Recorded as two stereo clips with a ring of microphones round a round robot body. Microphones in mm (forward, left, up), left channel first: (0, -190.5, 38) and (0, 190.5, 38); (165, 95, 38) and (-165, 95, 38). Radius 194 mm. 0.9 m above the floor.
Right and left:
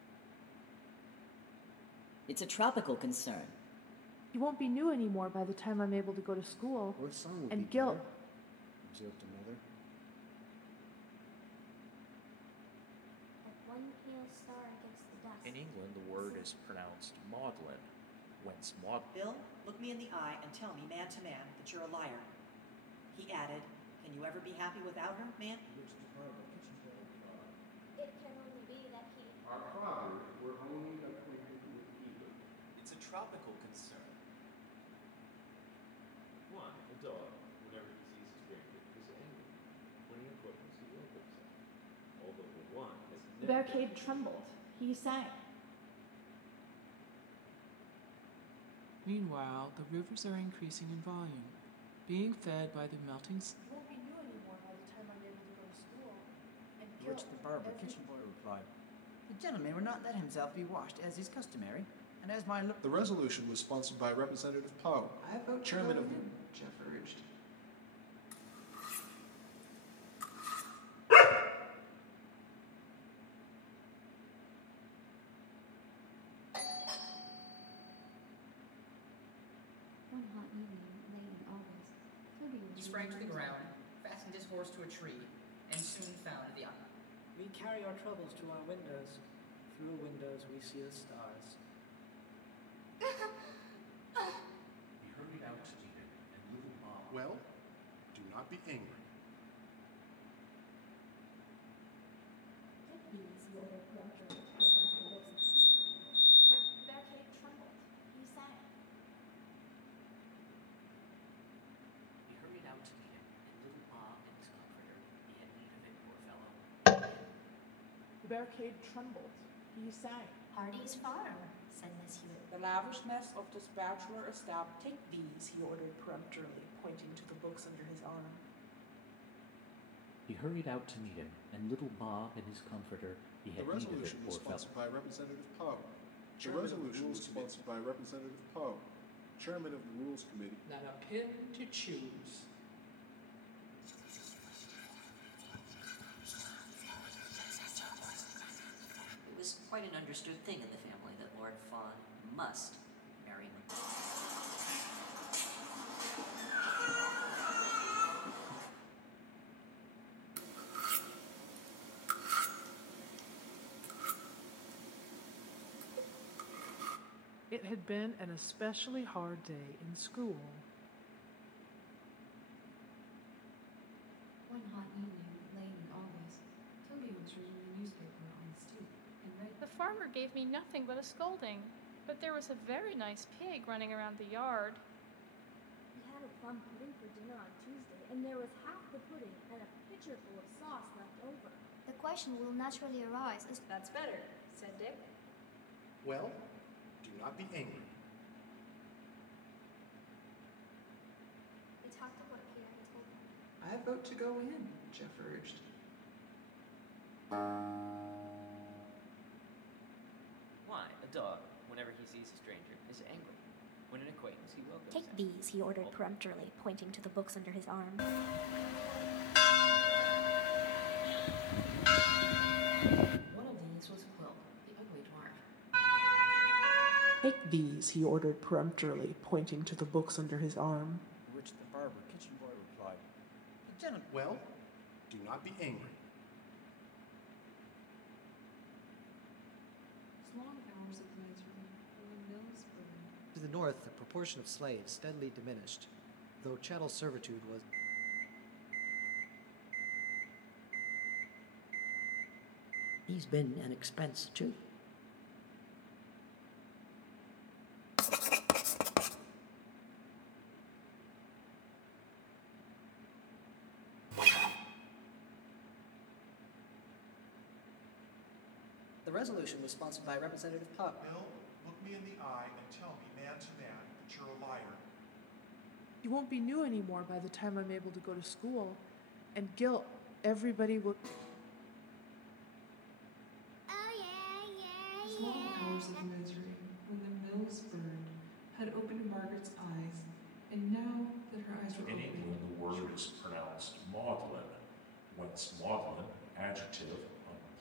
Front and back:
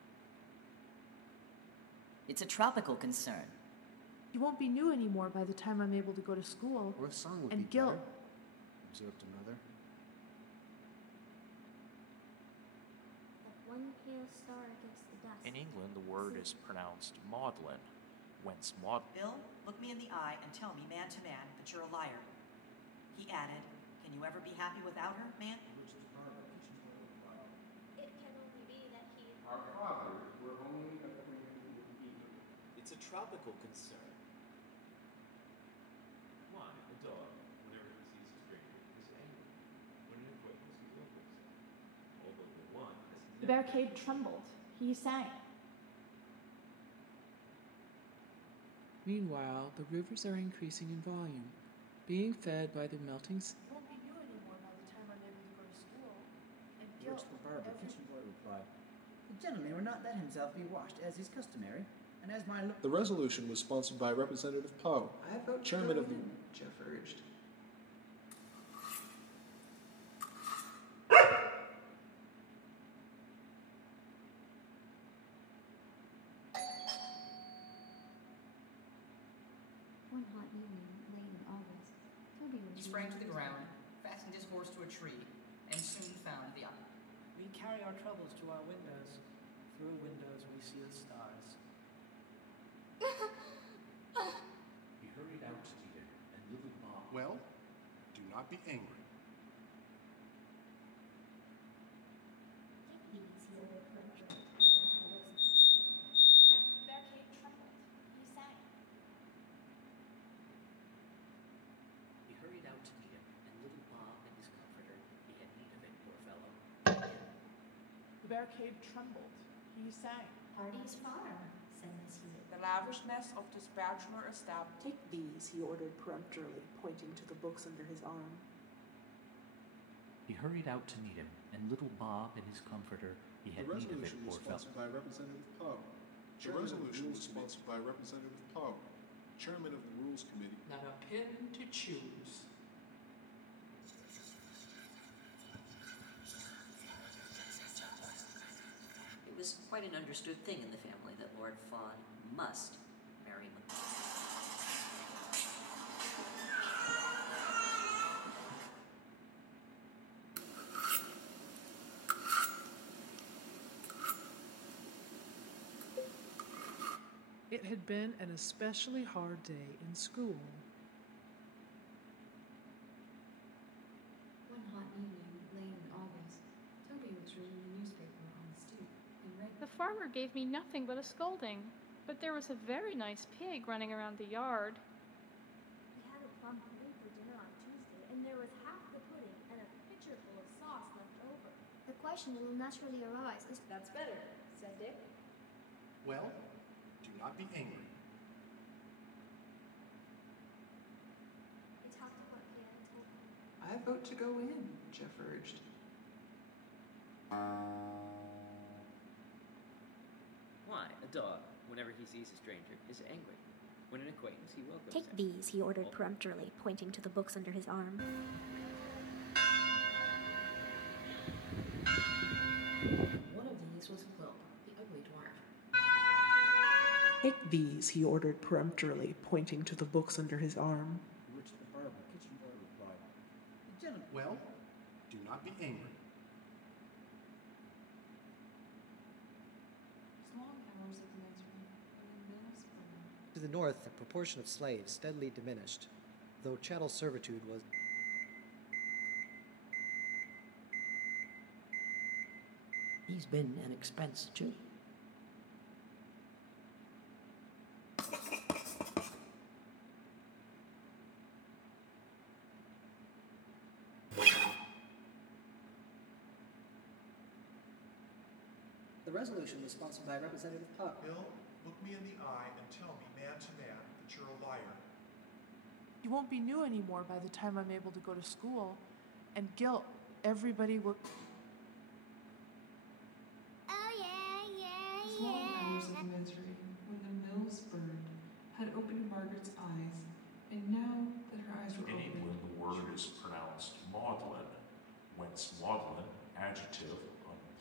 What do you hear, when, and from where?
2.3 s a man speaking: 165° right, 1.0 m
4.3 s a woman speaking: 5° right, 0.6 m
7.0 s a man speaking: 160° left, 0.9 m
13.4 s a woman speaking: 135° left, 1.6 m
15.4 s a man speaking: 155° left, 0.8 m
19.1 s a man speaking: 20° left, 2 m
25.7 s a man speaking: 155° left, 8.5 m
28.0 s a woman speaking: 10° right, 3.5 m
29.4 s a man speaking: 25° left, 6.5 m
32.8 s a man speaking: 70° left, 2.5 m
36.5 s a man speaking: 165° right, 3 m
43.4 s a woman speaking: 145° left, 1.2 m
49.0 s a woman speaking: 120° left, 0.9 m
53.6 s a woman speaking: 160° left, 4.5 m
57.0 s a man speaking: 125° right, 1.2 m
62.8 s a man speaking: 110° left, 1.4 m
65.2 s a woman speaking: 50° left, 4 m
68.3 s cutlery clinking: 30° right, 4.5 m
71.1 s a dog barking: 145° right, 1.5 m
76.5 s a doorbell: 175° left, 8 m
80.1 s a woman speaking: 40° left, 1.4 m
82.8 s a man speaking: 30° left, 3.5 m
85.7 s keys jangling: 170° left, 3.5 m
87.3 s a man speaking: 150° right, 2.5 m
93.0 s a gasp: 105° left, 1.7 m
95.0 s a man speaking: 115° left, 5.5 m
97.1 s a man speaking: 150° left, 1.6 m
102.8 s a woman speaking: 160° right, 6.5 m
104.3 s a fire alarm: 10° right, 3 m
106.8 s a woman speaking: 10° right, 6.5 m
112.3 s a man speaking: 125° left, 4 m
116.9 s tapping: 120° right, 0.7 m
118.2 s a woman speaking: 5° right, 1.2 m
120.5 s a woman speaking: 70° right, 3 m
122.5 s a woman speaking: 15° left, 2.0 m
124.8 s a woman speaking: 100° left, 2 m
130.3 s a man speaking: 165° right, 0.7 m
133.6 s a man speaking: 120° right, 1.7 m
136.4 s a man speaking: 5° left, 1.5 m
140.7 s a woman speaking: 25° left, 4 m
143.8 s whispering: 125° right, 1.5 m
149.3 s a man speaking: 45° left, 2.5 m
153.7 s a baby crying: 170° left, 5 m
160.4 s cutlery clinking: 135° left, 1.3 m
166.0 s a cowbell: 65° left, 0.7 m
167.5 s a woman speaking: 170° left, 0.5 m
174.5 s a woman speaking: 125° left, 3.5 m
179.6 s a woman speaking: 85° left, 0.8 m
185.9 s a woman speaking: 10° right, 1.5 m
191.9 s a woman speaking: 55° right, 1.0 m
193.7 s a woman speaking: 70° right, 2.5 m
196.0 s a man speaking: 155° right, 3 m
201.8 s a woman speaking: 40° right, 3.5 m
203.6 s a woman speaking: 30° left, 4 m
207.3 s a guitar: 10° left, 4.5 m
210.7 s a man speaking: 55° left, 1.4 m
214.9 s a woman speaking: 130° left, 0.7 m
218.0 s a bell: 115° right, 0.8 m
223.3 s a woman speaking: 130° left, 4 m
225.7 s a siren: 55° left, 8.5 m
227.2 s a woman speaking: 25° left, 0.8 m
231.3 s a man speaking: 65° right, 1.2 m
234.1 s a man speaking: 130° right, 1.9 m
240.2 s a woman speaking: 40° right, 2.5 m
243.3 s a man speaking: 130° left, 0.7 m
247.7 s an alarm clock: 145° left, 1.3 m
253.1 s a man speaking: 145° right, 0.8 m
258.0 s writing: 75° right, 0.7 m
264.1 s a guitar: 125° left, 1.3 m
269.1 s a man speaking: 115° right, 1.9 m
271.0 s a man speaking: 55° left, 4.5 m
276.0 s a woman speaking: 155° right, 0.7 m
281.0 s a snare drum: 5° right, 10 m
283.7 s singing: 145° left, 0.8 m
285.0 s a woman speaking: 35° left, 8.5 m
291.9 s a man speaking: 25° left, 6.5 m